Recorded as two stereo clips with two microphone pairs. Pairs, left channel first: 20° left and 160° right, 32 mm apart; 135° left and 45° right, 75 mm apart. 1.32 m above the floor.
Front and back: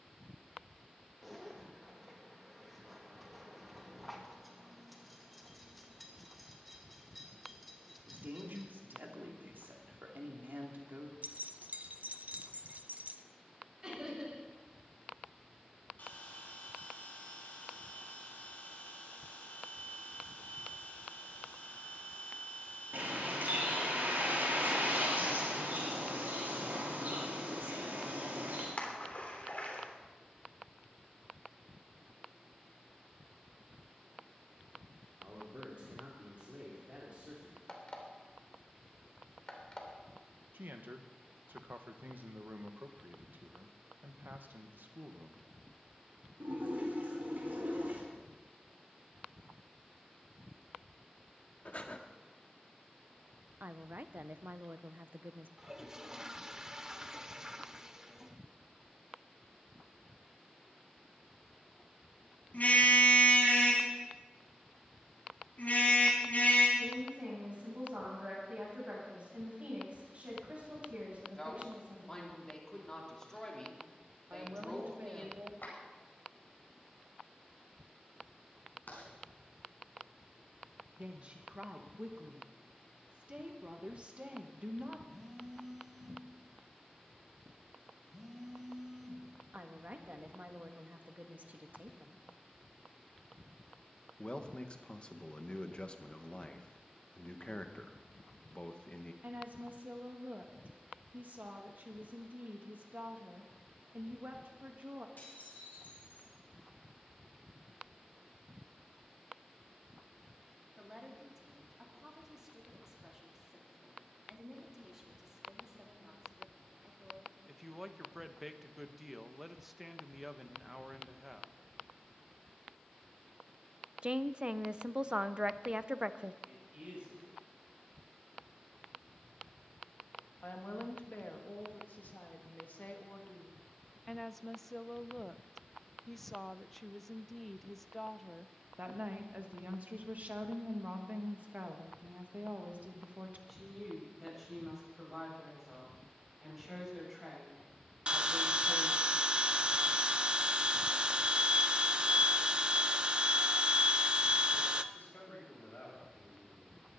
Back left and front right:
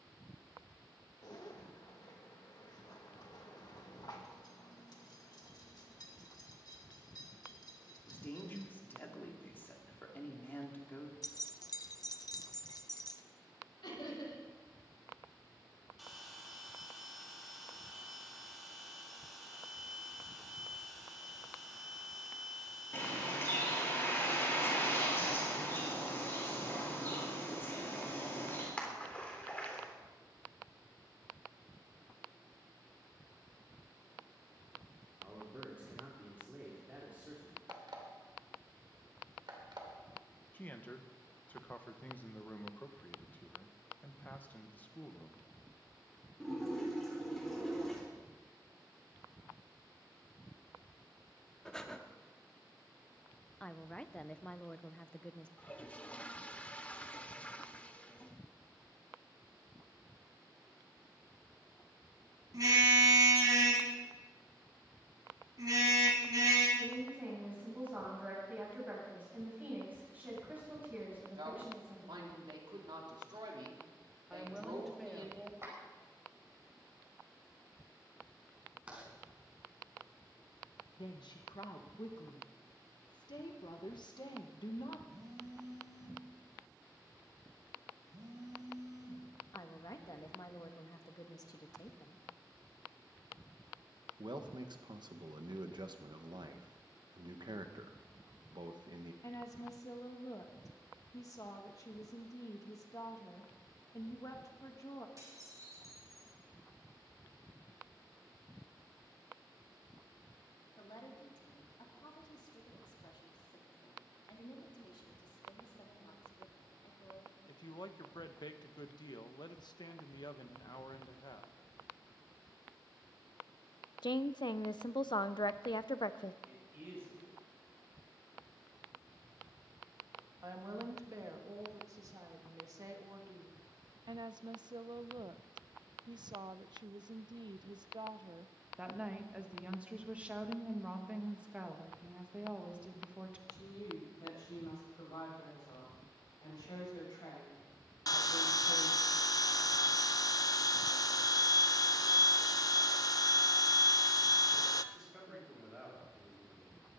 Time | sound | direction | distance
1.2 | a zipper | 110° left | 2.5 m
8.1 | a woman speaking | 165° right | 2.5 m
11.2 | keys jangling | 165° left | 0.7 m
13.8 | laughter | 135° left | 8 m
16.0 | a bell | 45° left | 3 m
22.9 | a bird | 170° right | 7 m
28.8 | a splash | 60° left | 3.5 m
35.2 | a man speaking | 115° right | 3 m
37.7 | an alarm clock | 40° right | 2.5 m
40.5 | a man speaking | 160° right | 1.2 m
46.4 | a splash | 140° right | 4.5 m
51.6 | breathing | 55° left | 1.3 m
53.6 | a woman speaking | 150° right | 0.8 m
55.6 | a toilet flushing | 165° left | 1.0 m
62.5 | a car horn | 15° right | 4.5 m
66.8 | a woman speaking | 115° right | 8 m
71.3 | a woman speaking | 50° right | 3.5 m
74.3 | a woman speaking | 135° right | 2.5 m
75.6 | a clap | 5° left | 5 m
78.9 | writing | 25° left | 4.5 m
81.0 | a woman speaking | 150° left | 1.2 m
85.1 | a phone buzzing | 75° right | 3 m
89.5 | a woman speaking | 165° left | 1.5 m
94.2 | a man speaking | 35° right | 1.3 m
99.2 | a woman speaking | 175° left | 1.8 m
105.2 | dishes clattering | 5° right | 6 m
110.8 | a woman speaking | 125° left | 3 m
117.5 | a man speaking | 115° left | 1.0 m
124.0 | a woman speaking | 145° left | 0.6 m
126.4 | a man speaking | 105° right | 6 m
130.4 | a woman speaking | 5° right | 1.8 m
134.1 | a woman speaking | 60° right | 0.6 m
138.8 | a woman speaking | 120° right | 1.5 m
143.5 | a woman speaking | 115° left | 6.5 m
148.1 | a bell | 150° left | 0.6 m
154.9 | a man speaking | 40° left | 8 m